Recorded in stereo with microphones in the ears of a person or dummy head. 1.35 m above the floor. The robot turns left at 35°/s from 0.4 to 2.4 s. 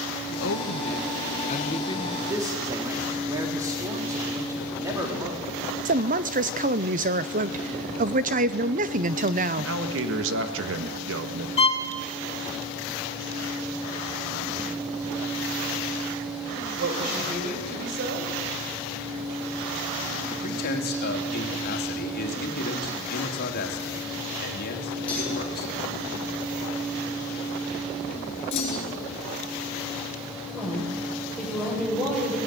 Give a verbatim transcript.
Some monstrous calumnies are afloat, of which I have known nothing until now. Alligators after him, Yeldman. Pretense of incapacity is impudent in its audacity, and yet it works. Well, if you only wanted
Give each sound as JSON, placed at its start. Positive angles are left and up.
{"t": 0.3, "sound": "a woman speaking", "azimuth_deg": 80, "distance_m": 1.3}
{"t": 2.3, "sound": "a man speaking", "side_deg": -20, "distance_m": 3.5}
{"t": 5.8, "sound": "a man speaking", "side_deg": -45, "distance_m": 0.8}
{"t": 9.6, "sound": "a man speaking", "side_deg": -75, "distance_m": 1.6}
{"t": 11.6, "sound": "a violin", "side_deg": 30, "distance_m": 1.1}
{"t": 16.8, "sound": "a woman speaking", "side_deg": -55, "distance_m": 5.0}
{"t": 20.3, "sound": "a man speaking", "side_deg": 55, "distance_m": 3.0}
{"t": 25.1, "sound": "cutlery clinking", "side_deg": 10, "distance_m": 8.5}
{"t": 28.5, "sound": "a clunk", "side_deg": 40, "distance_m": 3.5}
{"t": 30.5, "sound": "a woman speaking", "side_deg": -5, "distance_m": 5.5}